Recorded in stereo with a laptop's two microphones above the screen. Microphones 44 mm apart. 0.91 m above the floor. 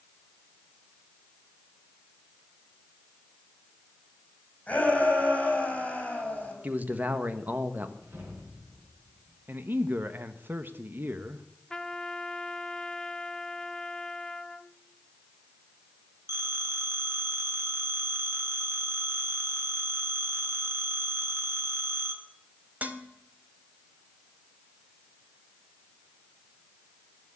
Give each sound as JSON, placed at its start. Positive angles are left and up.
{"t": 4.7, "sound": "a shout", "side_deg": 25, "distance_m": 5.5}
{"t": 6.6, "sound": "a man speaking", "side_deg": -40, "distance_m": 1.2}
{"t": 8.0, "sound": "a whoosh", "side_deg": -60, "distance_m": 4.5}
{"t": 9.5, "sound": "a man speaking", "side_deg": -55, "distance_m": 0.8}
{"t": 11.7, "sound": "a trumpet", "side_deg": 15, "distance_m": 0.6}
{"t": 16.3, "sound": "a phone ringing", "side_deg": -85, "distance_m": 3.0}
{"t": 22.8, "sound": "dishes clattering", "side_deg": -35, "distance_m": 1.5}